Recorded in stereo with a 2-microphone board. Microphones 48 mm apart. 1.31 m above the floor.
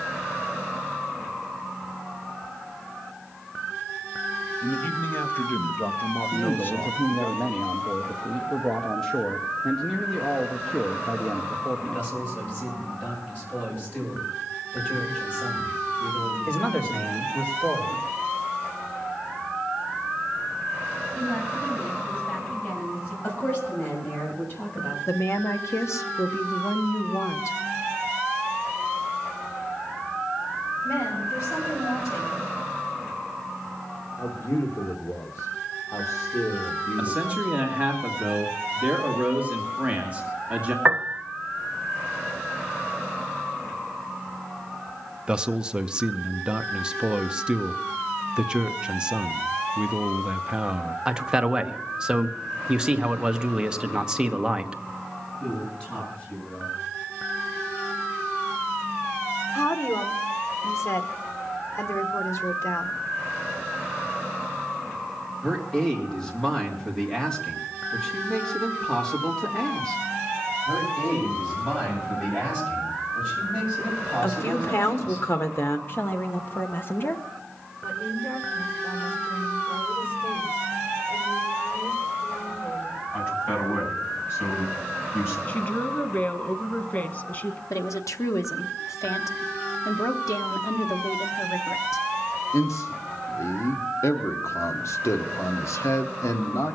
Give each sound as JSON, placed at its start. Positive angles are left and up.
{"t": 4.6, "sound": "a man speaking", "side_deg": 35, "distance_m": 0.9}
{"t": 6.3, "sound": "a man speaking", "side_deg": 10, "distance_m": 1.0}
{"t": 11.9, "sound": "a man speaking", "side_deg": 30, "distance_m": 7.0}
{"t": 16.5, "sound": "a man speaking", "side_deg": 15, "distance_m": 3.0}
{"t": 21.1, "sound": "a woman speaking", "side_deg": 40, "distance_m": 9.0}
{"t": 23.2, "sound": "a woman speaking", "side_deg": 35, "distance_m": 7.0}
{"t": 25.1, "sound": "a woman speaking", "side_deg": 65, "distance_m": 1.0}
{"t": 30.8, "sound": "a woman speaking", "side_deg": 65, "distance_m": 6.0}
{"t": 34.2, "sound": "a man speaking", "side_deg": 80, "distance_m": 1.4}
{"t": 37.0, "sound": "a man speaking", "side_deg": -30, "distance_m": 2.0}
{"t": 40.9, "sound": "a piano", "side_deg": -30, "distance_m": 0.5}
{"t": 45.3, "sound": "a man speaking", "side_deg": -20, "distance_m": 0.6}
{"t": 51.0, "sound": "a man speaking", "side_deg": -20, "distance_m": 0.9}
{"t": 55.4, "sound": "a man speaking", "side_deg": 15, "distance_m": 9.0}
{"t": 59.5, "sound": "a woman speaking", "side_deg": 65, "distance_m": 1.0}
{"t": 65.4, "sound": "a man speaking", "side_deg": 10, "distance_m": 2.5}
{"t": 70.7, "sound": "a man speaking", "side_deg": 25, "distance_m": 9.0}
{"t": 74.2, "sound": "a woman speaking", "side_deg": 60, "distance_m": 1.1}
{"t": 75.9, "sound": "a woman speaking", "side_deg": 40, "distance_m": 1.0}
{"t": 77.8, "sound": "a woman speaking", "side_deg": 40, "distance_m": 3.5}
{"t": 83.1, "sound": "a man speaking", "side_deg": 45, "distance_m": 7.5}
{"t": 85.5, "sound": "a woman speaking", "side_deg": 40, "distance_m": 1.2}
{"t": 87.7, "sound": "a woman speaking", "side_deg": 85, "distance_m": 1.0}
{"t": 92.5, "sound": "a man speaking", "side_deg": 70, "distance_m": 1.1}